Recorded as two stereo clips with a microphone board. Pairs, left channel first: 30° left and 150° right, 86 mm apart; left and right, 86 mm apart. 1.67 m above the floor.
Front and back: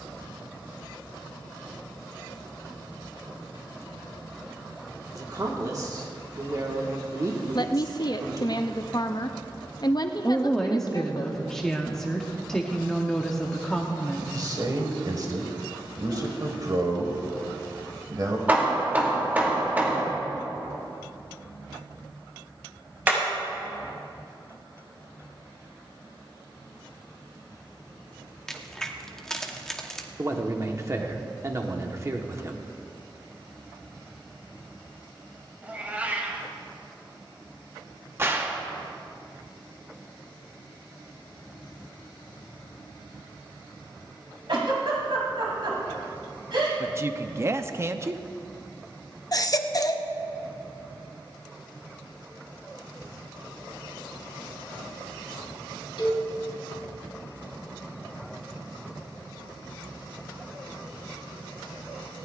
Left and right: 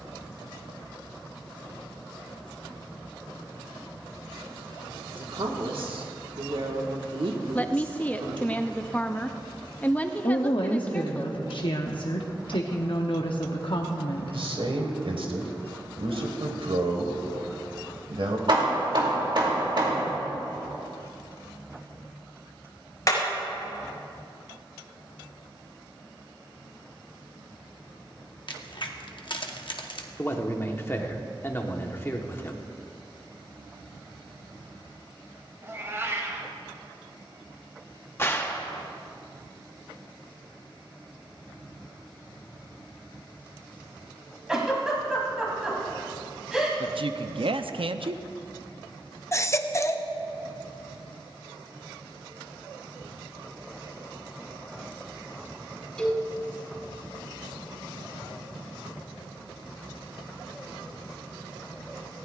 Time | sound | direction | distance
5.1 | a woman speaking | 105° right | 1.5 m
7.5 | a woman speaking | 20° left | 0.5 m
10.2 | a woman speaking | 115° left | 0.8 m
14.3 | a man speaking | 105° right | 1.7 m
18.5 | hammering | 80° right | 2 m
23.1 | hammering | 140° left | 5.5 m
28.5 | a crack | 115° left | 1.0 m
30.2 | a man speaking | 155° left | 1.2 m
35.6 | a cat meowing | 100° right | 1.6 m
38.2 | a gunshot | 150° left | 1.1 m
44.5 | a giggle | 170° right | 3 m
46.8 | a man speaking | 95° right | 0.6 m
49.3 | a baby crying | 45° left | 0.6 m
56.0 | a cowbell | 5° left | 3 m